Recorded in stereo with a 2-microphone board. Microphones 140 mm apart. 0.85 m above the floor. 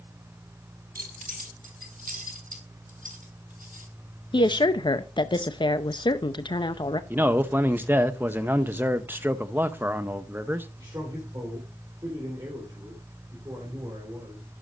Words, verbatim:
He assured her that this affair was certain to turn out all right. You know, Fleming's death was an undeserved stroke of luck for Arnold Rivers. He strung his bow, fitted an arrow to it, before I knew where I was.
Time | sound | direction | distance
0.9 | keys jangling | 80° right | 1.4 m
4.3 | a woman speaking | 35° left (ahead or behind) | 0.6 m
7.1 | a man speaking | 15° right (ahead or behind) | 0.7 m
10.8 | a man speaking | 30° right (ahead or behind) | 3.5 m